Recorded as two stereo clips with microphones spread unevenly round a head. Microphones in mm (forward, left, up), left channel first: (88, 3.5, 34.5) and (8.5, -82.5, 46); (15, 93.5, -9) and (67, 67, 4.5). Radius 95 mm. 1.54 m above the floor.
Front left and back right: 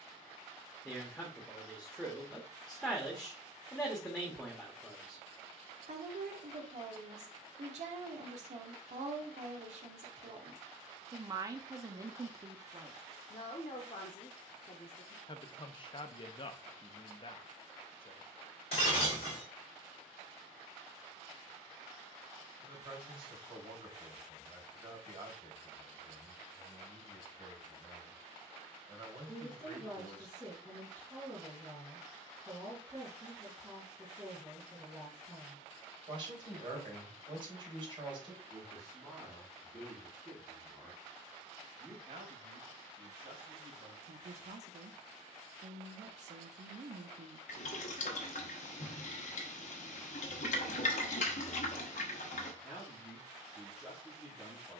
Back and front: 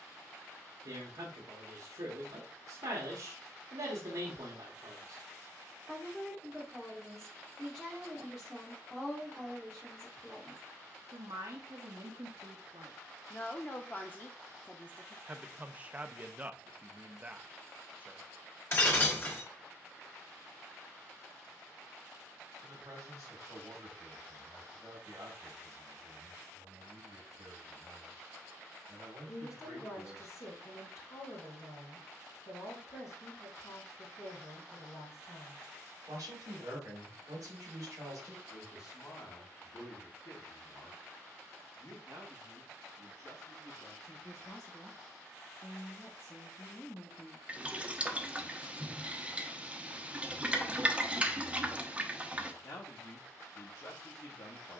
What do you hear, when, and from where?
0.8 s a man speaking: 35° right, 1.1 m
5.9 s a woman speaking: 115° right, 1.3 m
11.1 s a woman speaking: 75° right, 0.6 m
13.3 s a woman speaking: 95° left, 0.6 m
15.3 s a man speaking: 10° left, 0.5 m
18.7 s breaking glass: 105° left, 2.5 m
22.6 s a man speaking: 90° right, 3.5 m
29.3 s a woman speaking: 140° left, 2 m
36.1 s a man speaking: 90° right, 3 m
38.5 s a man speaking: 150° left, 2.5 m
42.0 s a man speaking: 100° right, 2.5 m
44.0 s a woman speaking: 135° right, 0.8 m
47.5 s boiling: 35° left, 0.9 m
52.6 s a man speaking: 140° left, 1.0 m